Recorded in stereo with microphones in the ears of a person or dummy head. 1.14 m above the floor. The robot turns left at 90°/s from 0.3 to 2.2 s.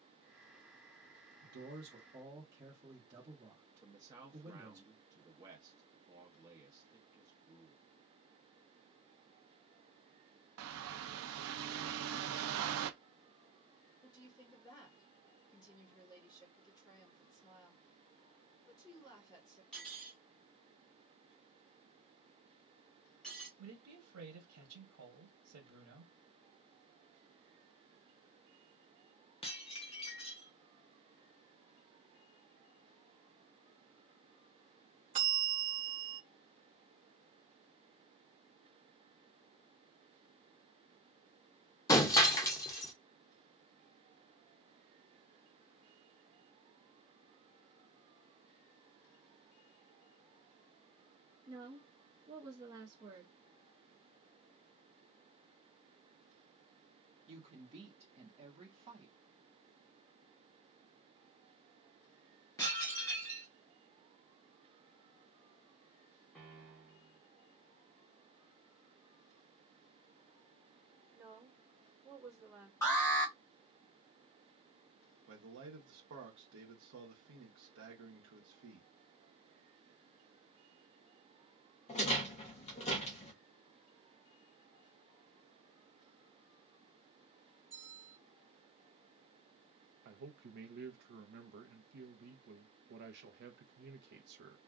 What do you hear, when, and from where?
1.4 s a man speaking: 85° right, 1.4 m; by 4.8 s 155° right, 1.4 m
3.8 s a man speaking: 20° right (ahead or behind), 0.6 m
10.6 s a bird: 80° right, 0.6 m
14.0 s a woman speaking: 15° left (ahead or behind), 1.8 m
19.7 s cutlery clinking: 5° right (ahead or behind), 1.2 m
23.6 s a man speaking: 80° right, 1.2 m
29.4 s dishes clattering: 25° left (ahead or behind), 0.7 m
35.1 s a bell: 45° right (ahead or behind), 1.4 m
41.9 s breaking glass: 25° left (ahead or behind), 0.6 m
51.5 s a woman speaking: 20° right (ahead or behind), 0.5 m
57.3 s a woman speaking: 35° right (ahead or behind), 1.2 m
62.6 s dishes clattering: 15° left (ahead or behind), 1.6 m
66.3 s a piano: centre (ahead or behind), 1.5 m
71.1 s a woman speaking: 5° right (ahead or behind), 2.0 m
72.8 s an alarm: 10° left (ahead or behind), 1.5 m
75.3 s a man speaking: 70° right (ahead or behind), 1.0 m
81.9 s a rattle: 30° left (ahead or behind), 1.2 m
87.7 s a bell: 20° right (ahead or behind), 2.0 m
90.0 s a man speaking: 60° right (ahead or behind), 0.7 m